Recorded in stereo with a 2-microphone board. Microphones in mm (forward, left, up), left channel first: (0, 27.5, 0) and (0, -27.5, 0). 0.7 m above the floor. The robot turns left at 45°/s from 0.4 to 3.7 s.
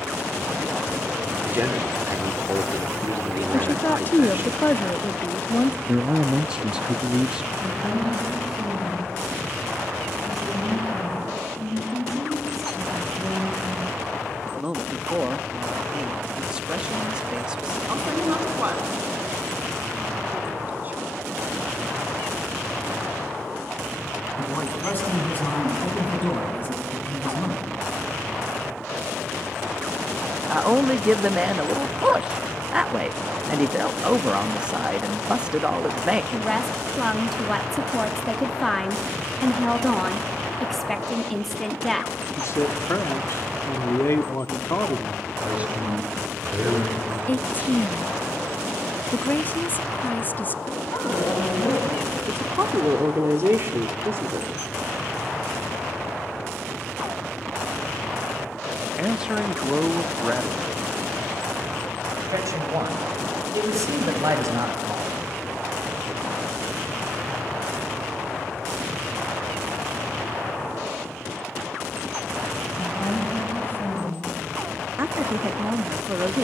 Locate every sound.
1.4 s a man speaking: 35° right, 1.9 m; by 4.5 s 135° right, 1.9 m
3.5 s a woman speaking: 35° left (ahead or behind), 0.9 m
5.9 s a man speaking: 15° right (ahead or behind), 0.5 m
7.6 s a woman speaking: 5° right (ahead or behind), 8 m
14.6 s a man speaking: 15° right (ahead or behind), 1.0 m
17.9 s a woman speaking: 30° right (ahead or behind), 5.5 m
24.4 s a man speaking: 40° left (ahead or behind), 7.5 m
30.5 s a man speaking: 15° right (ahead or behind), 0.7 m
36.3 s a woman speaking: 5° left (ahead or behind), 1.5 m
42.4 s a man speaking: 60° left (ahead or behind), 1.3 m
45.4 s a man speaking: 25° right (ahead or behind), 5.5 m
47.3 s a woman speaking: 35° left (ahead or behind), 0.6 m
50.7 s a woman speaking: 80° left, 5.5 m
52.3 s a woman speaking: 45° right (ahead or behind), 1.5 m
58.8 s a man speaking: 10° right (ahead or behind), 0.8 m
62.2 s a man speaking: 80° right, 4 m
72.8 s a woman speaking: 40° left (ahead or behind), 4.5 m
75.0 s a woman speaking: 35° right (ahead or behind), 0.7 m